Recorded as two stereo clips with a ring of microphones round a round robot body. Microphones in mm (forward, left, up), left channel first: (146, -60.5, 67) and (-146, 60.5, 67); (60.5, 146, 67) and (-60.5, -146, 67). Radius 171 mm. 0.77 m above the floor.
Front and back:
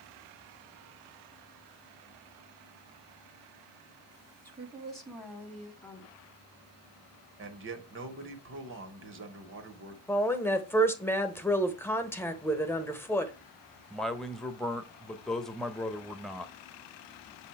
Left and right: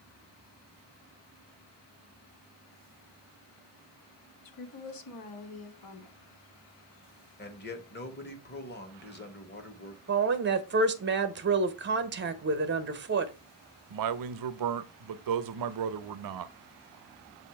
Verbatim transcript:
Scrupulous morality of conduct. And yet nobody prolonged his underwater work. Following that first mad thrill of contact with it underfoot. My wings were burnt, but those of my brother were not.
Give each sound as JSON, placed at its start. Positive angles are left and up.
{"t": 4.5, "sound": "a woman speaking", "azimuth_deg": 75, "distance_m": 1.8}
{"t": 7.4, "sound": "a man speaking", "azimuth_deg": 115, "distance_m": 1.5}
{"t": 10.1, "sound": "a woman speaking", "azimuth_deg": -100, "distance_m": 1.1}
{"t": 13.9, "sound": "a man speaking", "azimuth_deg": -110, "distance_m": 0.8}